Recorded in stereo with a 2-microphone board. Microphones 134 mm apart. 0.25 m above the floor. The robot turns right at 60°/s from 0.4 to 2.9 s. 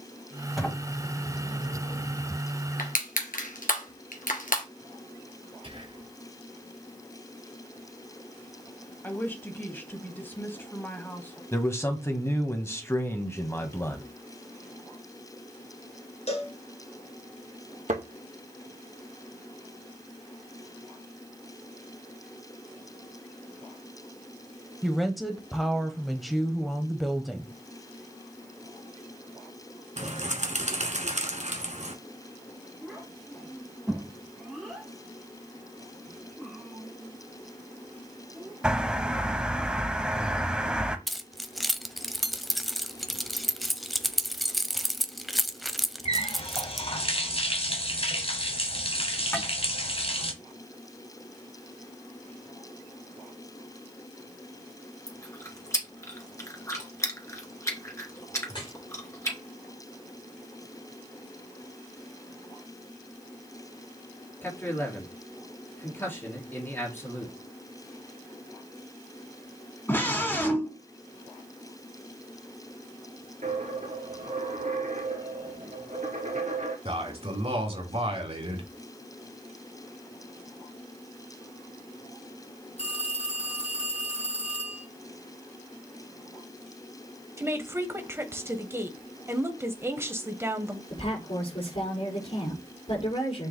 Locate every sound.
0.6 s a sliding door: straight ahead, 2.5 m; by 2.4 s 105° left, 2.5 m
2.8 s crushing: 80° left, 1.8 m
5.6 s whispering: 45° right (ahead or behind), 3.5 m
9.0 s a woman speaking: 15° left (ahead or behind), 1.5 m
11.5 s a man speaking: 20° left (ahead or behind), 1.5 m
16.3 s a cowbell: 50° left (ahead or behind), 2 m
17.9 s a thud: 65° right (ahead or behind), 2 m
24.8 s a woman speaking: centre (ahead or behind), 0.9 m
30.0 s a bird: 60° right (ahead or behind), 1.4 m
32.8 s a child speaking: 5° right (ahead or behind), 4 m
38.6 s a bird: 5° right (ahead or behind), 0.9 m
41.1 s keys jangling: centre (ahead or behind), 0.6 m
46.0 s a running tap: 45° left (ahead or behind), 1.0 m
49.3 s tapping: 20° left (ahead or behind), 3 m
55.1 s chewing: 25° left (ahead or behind), 2.0 m
58.5 s dripping: 40° left (ahead or behind), 5 m
64.4 s a man speaking: 15° left (ahead or behind), 4 m
69.9 s a scream: 15° left (ahead or behind), 2.5 m
73.4 s a dropped coin: 70° right (ahead or behind), 2 m
76.8 s a man speaking: 50° right (ahead or behind), 2.5 m
82.8 s a phone ringing: 55° left (ahead or behind), 4.5 m
87.4 s a woman speaking: 20° right (ahead or behind), 1.0 m
90.9 s a woman speaking: 45° left (ahead or behind), 5 m